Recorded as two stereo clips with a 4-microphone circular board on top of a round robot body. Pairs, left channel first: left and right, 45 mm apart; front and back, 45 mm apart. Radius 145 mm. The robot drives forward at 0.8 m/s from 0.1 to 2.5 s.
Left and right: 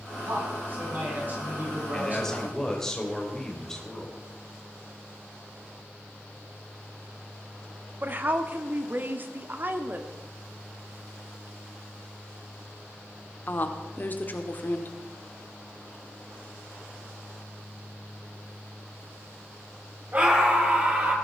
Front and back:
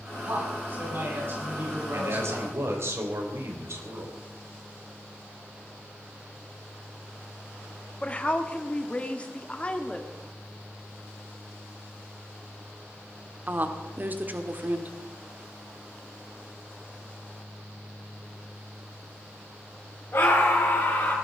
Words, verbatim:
And as he was, so are we in this world. But how can we raise the island? Ah, there's the trouble, friend.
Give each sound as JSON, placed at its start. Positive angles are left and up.
{"t": 0.2, "sound": "a man speaking", "azimuth_deg": -135, "distance_m": 7.0}
{"t": 1.9, "sound": "a man speaking", "azimuth_deg": 165, "distance_m": 3.5}
{"t": 8.0, "sound": "a woman speaking", "azimuth_deg": -55, "distance_m": 1.8}
{"t": 13.5, "sound": "a woman speaking", "azimuth_deg": 135, "distance_m": 1.6}
{"t": 20.1, "sound": "a scream", "azimuth_deg": -35, "distance_m": 4.5}